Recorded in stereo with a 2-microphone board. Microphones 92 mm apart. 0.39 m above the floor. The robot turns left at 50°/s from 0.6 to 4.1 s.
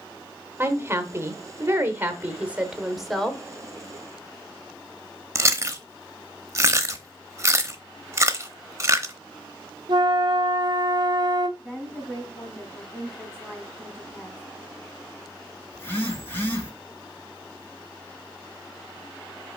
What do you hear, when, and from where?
0.6 s a woman speaking: 25° right (ahead or behind), 1.1 m; by 3.4 s 10° left (ahead or behind), 1.1 m
5.3 s chewing: 30° right (ahead or behind), 0.8 m
9.9 s a flute: 55° right (ahead or behind), 0.9 m
11.6 s a woman speaking: 15° left (ahead or behind), 3.5 m
15.7 s a phone buzzing: 20° left (ahead or behind), 3.5 m